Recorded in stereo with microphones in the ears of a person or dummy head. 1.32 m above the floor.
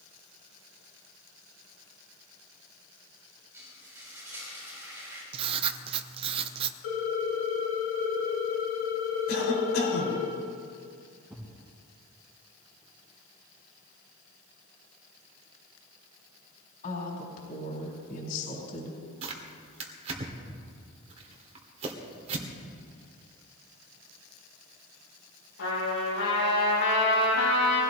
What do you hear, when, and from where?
3.5 s frying: 10° right (ahead or behind), 5.5 m
5.3 s writing: 30° right (ahead or behind), 0.8 m
6.8 s a ringtone: 70° left (ahead or behind), 4 m
9.3 s a cough: 85° left, 6 m
11.3 s a thud: 5° right (ahead or behind), 3.5 m
16.8 s a woman speaking: 50° left (ahead or behind), 4.5 m
19.2 s tearing paper: 35° right (ahead or behind), 2 m
25.6 s a trumpet: 80° left, 6.5 m